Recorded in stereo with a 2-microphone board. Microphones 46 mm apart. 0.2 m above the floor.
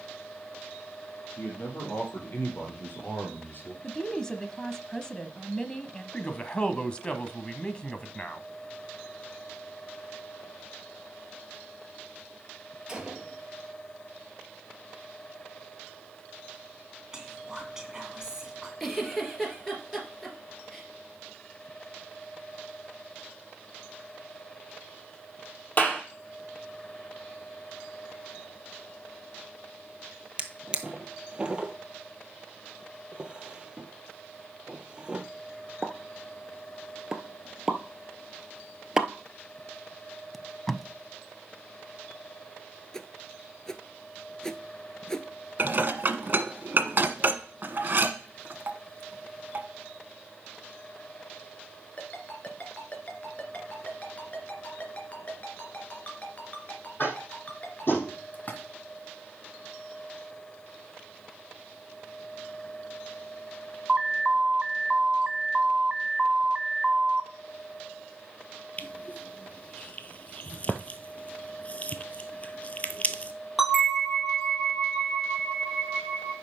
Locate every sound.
1.4 s a man speaking: 55° left (ahead or behind), 4.5 m; by 3.7 s 45° left (ahead or behind), 3.5 m
3.8 s a woman speaking: 15° left (ahead or behind), 1.0 m
6.1 s a man speaking: 25° left (ahead or behind), 1.1 m
12.9 s a gunshot: 15° right (ahead or behind), 1.7 m
17.1 s whispering: 15° right (ahead or behind), 2 m
18.8 s a giggle: 5° left (ahead or behind), 2.5 m
25.8 s a clap: 40° left (ahead or behind), 5 m
30.4 s a drawer: 20° right (ahead or behind), 1.2 m
35.8 s a pop: 15° right (ahead or behind), 1.1 m
40.3 s tape being pulled: 5° left (ahead or behind), 0.6 m
42.9 s a whoosh: 15° left (ahead or behind), 0.7 m
45.6 s dishes clattering: 45° right (ahead or behind), 1.2 m
52.0 s a ringtone: 35° left (ahead or behind), 2.5 m
57.0 s tapping: 50° left (ahead or behind), 4.5 m
58.3 s a splash: 45° left (ahead or behind), 1.7 m
63.9 s an alarm: 20° right (ahead or behind), 1.0 m
68.8 s crushing: 35° left (ahead or behind), 0.8 m
73.6 s a bell: 5° right (ahead or behind), 1.3 m